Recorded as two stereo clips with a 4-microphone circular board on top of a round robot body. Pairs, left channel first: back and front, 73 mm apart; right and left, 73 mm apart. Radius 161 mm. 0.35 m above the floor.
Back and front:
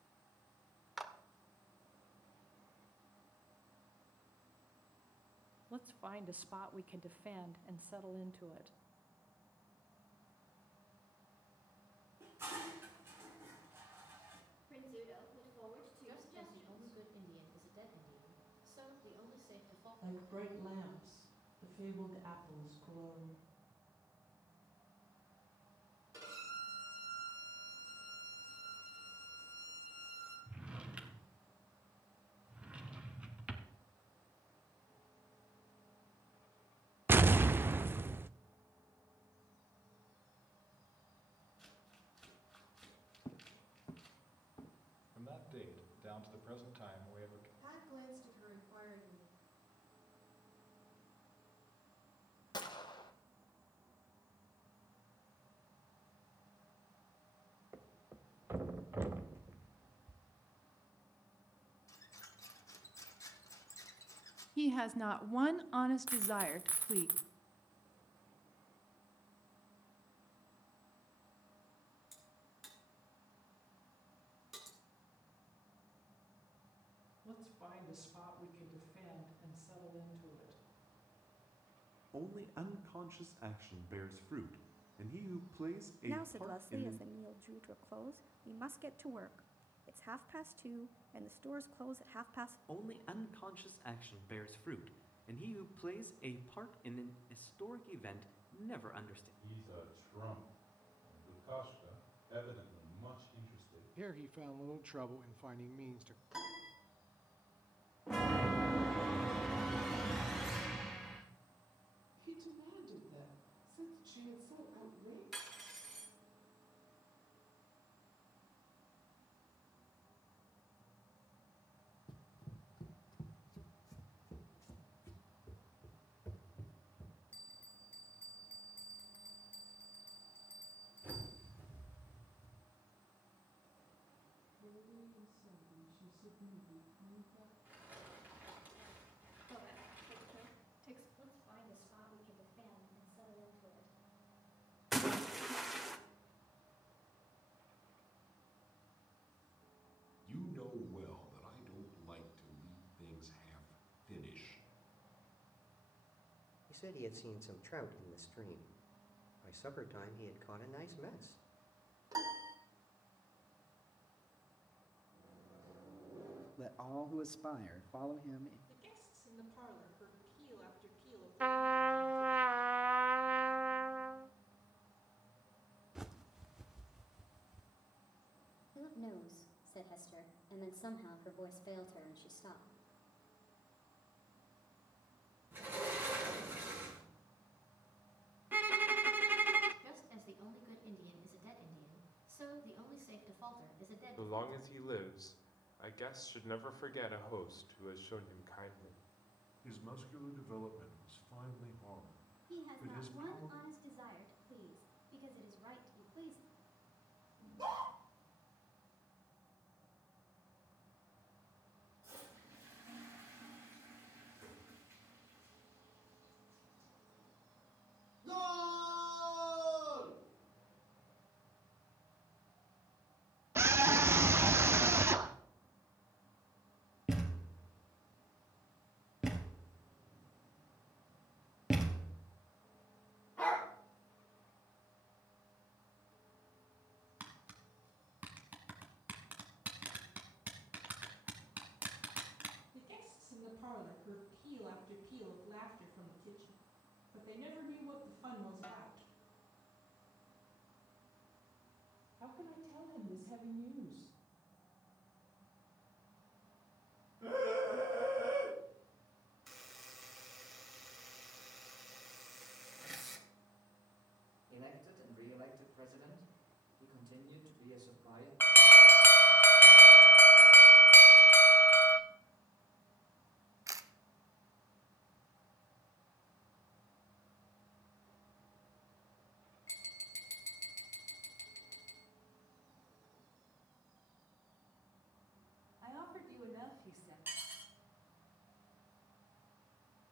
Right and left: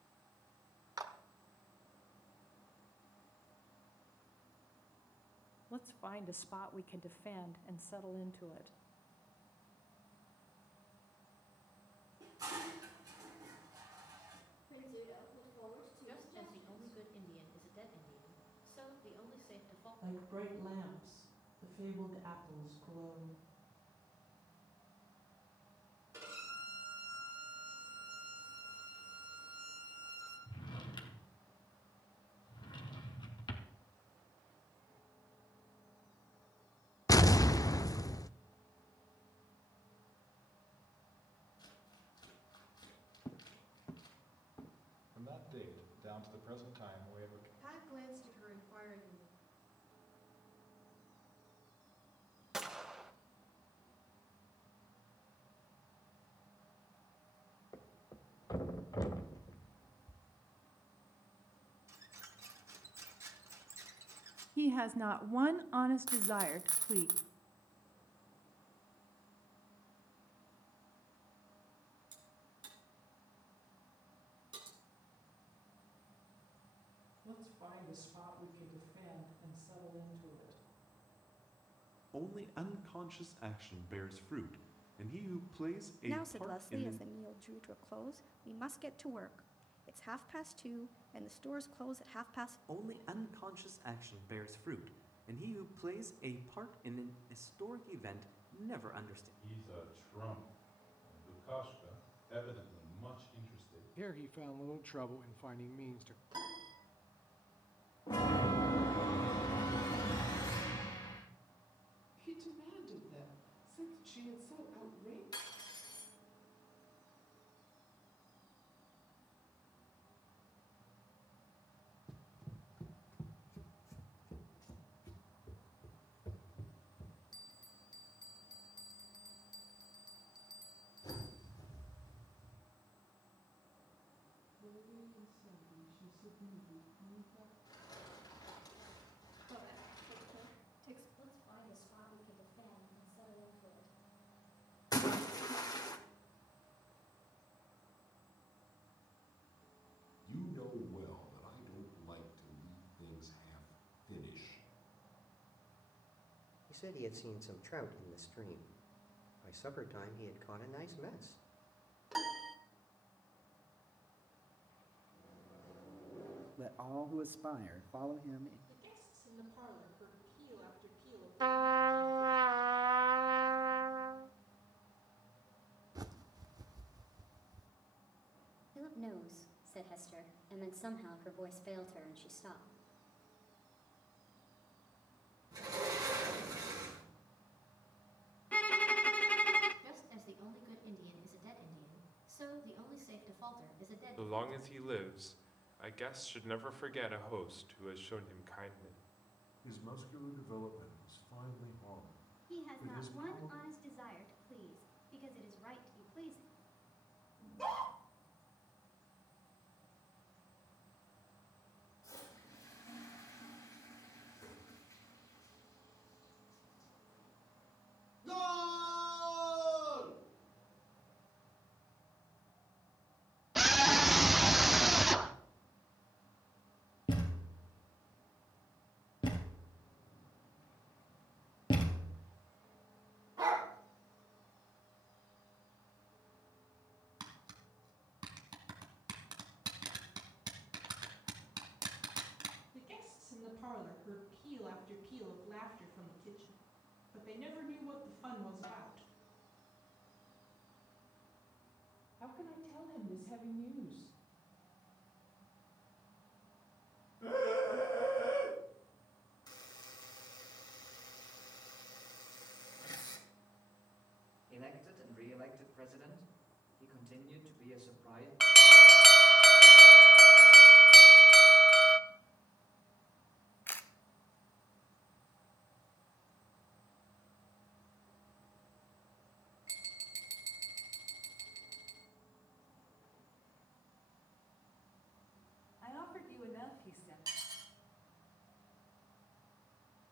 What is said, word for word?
Let's find a spot we can defend and settle into it. Prince Udo, look forward to just as the only good Indian is a dead Indian, so the only safe default. Like bright lamps, the fabled apples glow. From that date down to the present time, we have a... Pat glanced at her inquiringly. He has not one honest desire to please. Let's find a spot we can defend and settle into it. Only unconscious action bears fruit, and he who plays a now, part said Leslie, in... as the meal drew to a close, we must get to work. It's half past two, and the stores close at half past... Only unconscious action bears fruit, and he who plays a part in an historic event never understands. He's a trump. Lukashka, evidently much interested. Here he found little trouble in finding means to... He demanded them, since she had so outraged. You know well that I don't like to leave things half-finished. He said he had seen some trout in the stream. By supper time, he had caught a nice mess. Let all who aspire follow him. The guests in the parlor heard peal after peal of Philip knows, said Hester, and then somehow her voice failed her and she stopped. Just as the only good Indian is a dead Indian, so the only safe defaulter is a dead... So long as he lives, a guest should never forget a host who has shown him kindness. His muscular development was finely harmed. He has not one honest desire to please, because it is right to be pleasing. In the parlor heard peal after peal of laughter from the kitchen, but they never knew what the fun was about. How can I tell him this heavy news? Elected and re-elected president, he continued to be a surprise. Enough, he said.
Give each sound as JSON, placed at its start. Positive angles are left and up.
{"t": 1.0, "sound": "a clap", "azimuth_deg": 90, "distance_m": 1.5}
{"t": 5.7, "sound": "a woman speaking", "azimuth_deg": -55, "distance_m": 0.9}
{"t": 12.2, "sound": "dishes clattering", "azimuth_deg": 55, "distance_m": 4.0}
{"t": 14.7, "sound": "a woman speaking", "azimuth_deg": -85, "distance_m": 6.0}
{"t": 16.1, "sound": "a woman speaking", "azimuth_deg": -20, "distance_m": 3.0}
{"t": 20.0, "sound": "a woman speaking", "azimuth_deg": 40, "distance_m": 4.5}
{"t": 26.1, "sound": "a violin", "azimuth_deg": 40, "distance_m": 8.5}
{"t": 30.5, "sound": "a drawer", "azimuth_deg": -75, "distance_m": 1.4}
{"t": 37.1, "sound": "an explosion", "azimuth_deg": -60, "distance_m": 0.5}
{"t": 41.6, "sound": "crumpling", "azimuth_deg": -90, "distance_m": 7.5}
{"t": 43.2, "sound": "footsteps", "azimuth_deg": -135, "distance_m": 0.7}
{"t": 45.1, "sound": "a man speaking", "azimuth_deg": 65, "distance_m": 3.5}
{"t": 47.6, "sound": "a woman speaking", "azimuth_deg": 10, "distance_m": 7.0}
{"t": 52.5, "sound": "a gunshot", "azimuth_deg": 170, "distance_m": 1.3}
{"t": 57.7, "sound": "a thud", "azimuth_deg": -55, "distance_m": 1.1}
{"t": 61.9, "sound": "a squeak", "azimuth_deg": 140, "distance_m": 1.5}
{"t": 64.6, "sound": "a woman speaking", "azimuth_deg": 95, "distance_m": 0.9}
{"t": 66.1, "sound": "a dropped coin", "azimuth_deg": 65, "distance_m": 0.7}
{"t": 72.1, "sound": "a crack", "azimuth_deg": 90, "distance_m": 3.0}
{"t": 77.2, "sound": "a woman speaking", "azimuth_deg": 80, "distance_m": 6.0}
{"t": 82.1, "sound": "a man speaking", "azimuth_deg": -5, "distance_m": 1.4}
{"t": 86.1, "sound": "a woman speaking", "azimuth_deg": -10, "distance_m": 0.9}
{"t": 92.7, "sound": "a man speaking", "azimuth_deg": 120, "distance_m": 1.6}
{"t": 99.4, "sound": "a man speaking", "azimuth_deg": -15, "distance_m": 10.0}
{"t": 104.0, "sound": "a man speaking", "azimuth_deg": -50, "distance_m": 0.9}
{"t": 106.3, "sound": "a piano", "azimuth_deg": 85, "distance_m": 4.0}
{"t": 108.1, "sound": "a chime", "azimuth_deg": -85, "distance_m": 5.0}
{"t": 112.2, "sound": "a woman speaking", "azimuth_deg": 0, "distance_m": 9.0}
{"t": 115.3, "sound": "cutlery clinking", "azimuth_deg": -85, "distance_m": 6.0}
{"t": 122.1, "sound": "running footsteps", "azimuth_deg": 170, "distance_m": 1.0}
{"t": 127.3, "sound": "a bell", "azimuth_deg": -120, "distance_m": 2.5}
{"t": 131.0, "sound": "a bird", "azimuth_deg": -65, "distance_m": 9.0}
{"t": 134.6, "sound": "a woman speaking", "azimuth_deg": 15, "distance_m": 4.0}
{"t": 137.7, "sound": "crumpling", "azimuth_deg": -70, "distance_m": 8.5}
{"t": 139.5, "sound": "a woman speaking", "azimuth_deg": 75, "distance_m": 4.5}
{"t": 141.2, "sound": "a woman speaking", "azimuth_deg": -75, "distance_m": 9.0}
{"t": 144.9, "sound": "a splash", "azimuth_deg": -90, "distance_m": 2.0}
{"t": 150.3, "sound": "a man speaking", "azimuth_deg": -100, "distance_m": 5.0}
{"t": 156.7, "sound": "a man speaking", "azimuth_deg": -130, "distance_m": 1.8}
{"t": 162.1, "sound": "a piano", "azimuth_deg": 5, "distance_m": 2.5}
{"t": 165.1, "sound": "a microwave", "azimuth_deg": -40, "distance_m": 6.5}
{"t": 166.6, "sound": "a man speaking", "azimuth_deg": 115, "distance_m": 1.1}
{"t": 168.7, "sound": "a woman speaking", "azimuth_deg": 90, "distance_m": 6.5}
{"t": 171.4, "sound": "a trumpet", "azimuth_deg": 70, "distance_m": 0.5}
{"t": 175.9, "sound": "a bird", "azimuth_deg": 85, "distance_m": 1.1}
{"t": 178.8, "sound": "a woman speaking", "azimuth_deg": -175, "distance_m": 1.8}
{"t": 185.5, "sound": "a sliding door", "azimuth_deg": 60, "distance_m": 5.0}
{"t": 188.5, "sound": "a violin", "azimuth_deg": -40, "distance_m": 1.1}
{"t": 189.8, "sound": "a woman speaking", "azimuth_deg": 55, "distance_m": 4.5}
{"t": 194.2, "sound": "a man speaking", "azimuth_deg": 180, "distance_m": 1.6}
{"t": 199.6, "sound": "a man speaking", "azimuth_deg": -105, "distance_m": 3.0}
{"t": 202.5, "sound": "a woman speaking", "azimuth_deg": -10, "distance_m": 4.0}
{"t": 207.4, "sound": "a scream", "azimuth_deg": -5, "distance_m": 10.0}
{"t": 212.0, "sound": "a toilet flushing", "azimuth_deg": -50, "distance_m": 5.5}
{"t": 218.2, "sound": "a shout", "azimuth_deg": 0, "distance_m": 9.0}
{"t": 223.6, "sound": "a scream", "azimuth_deg": 5, "distance_m": 0.9}
{"t": 227.1, "sound": "a thud", "azimuth_deg": -85, "distance_m": 2.0}
{"t": 233.4, "sound": "a dog barking", "azimuth_deg": 105, "distance_m": 5.5}
{"t": 237.2, "sound": "tapping", "azimuth_deg": 65, "distance_m": 1.9}
{"t": 242.7, "sound": "a woman speaking", "azimuth_deg": 10, "distance_m": 4.5}
{"t": 248.6, "sound": "a snare drum", "azimuth_deg": -115, "distance_m": 3.5}
{"t": 252.2, "sound": "a woman speaking", "azimuth_deg": -20, "distance_m": 3.5}
{"t": 257.2, "sound": "a scream", "azimuth_deg": -45, "distance_m": 7.0}
{"t": 259.5, "sound": "a buzzer", "azimuth_deg": -90, "distance_m": 2.5}
{"t": 264.5, "sound": "a man speaking", "azimuth_deg": 10, "distance_m": 7.5}
{"t": 268.4, "sound": "an alarm", "azimuth_deg": -175, "distance_m": 1.1}
{"t": 273.7, "sound": "a camera shutter", "azimuth_deg": -35, "distance_m": 1.0}
{"t": 279.7, "sound": "tapping", "azimuth_deg": 130, "distance_m": 3.0}
{"t": 285.8, "sound": "a woman speaking", "azimuth_deg": -35, "distance_m": 4.5}
{"t": 287.3, "sound": "dishes clattering", "azimuth_deg": 60, "distance_m": 2.5}